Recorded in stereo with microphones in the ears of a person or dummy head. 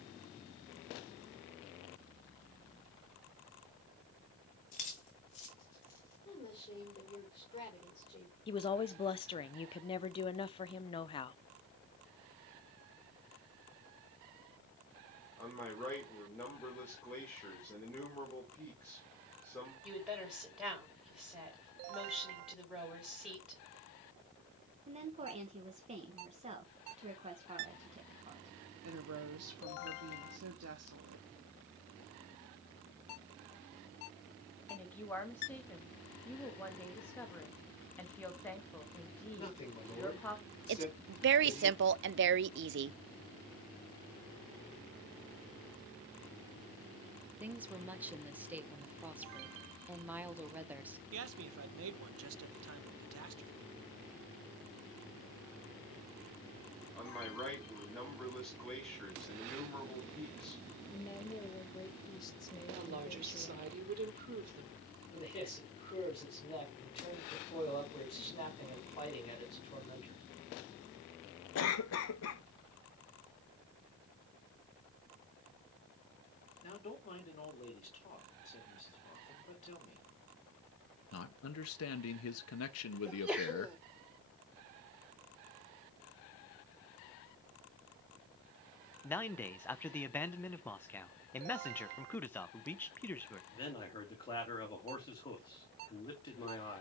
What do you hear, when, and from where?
4.7 s keys jangling: 35° left (ahead or behind), 1.7 m; by 6.2 s 15° left (ahead or behind), 2 m
6.2 s a woman speaking: 25° left (ahead or behind), 4 m
8.5 s a woman speaking: 25° left (ahead or behind), 0.5 m
15.4 s a man speaking: 10° left (ahead or behind), 3.5 m
19.8 s a woman speaking: 5° right (ahead or behind), 5.5 m
24.9 s a woman speaking: 30° right (ahead or behind), 1.5 m
28.8 s a woman speaking: 70° right (ahead or behind), 1.1 m
34.7 s a woman speaking: 10° left (ahead or behind), 1.5 m
39.4 s a man speaking: 25° left (ahead or behind), 5 m
40.7 s a woman speaking: 55° right (ahead or behind), 0.5 m
47.4 s a woman speaking: 10° right (ahead or behind), 1.1 m
51.1 s a man speaking: 75° right (ahead or behind), 1.1 m
56.9 s a man speaking: 5° left (ahead or behind), 5.5 m
60.9 s a woman speaking: 20° left (ahead or behind), 0.6 m
62.8 s a woman speaking: 50° right (ahead or behind), 3.5 m
65.1 s a man speaking: 25° left (ahead or behind), 5 m
71.5 s a cough: 65° left (ahead or behind), 1.0 m
76.6 s a man speaking: 30° left (ahead or behind), 3 m
81.1 s a man speaking: 70° left (ahead or behind), 0.9 m
83.0 s a sneeze: 5° right (ahead or behind), 3.5 m
89.0 s a man speaking: 10° left (ahead or behind), 0.6 m
93.5 s a man speaking: 20° left (ahead or behind), 2.5 m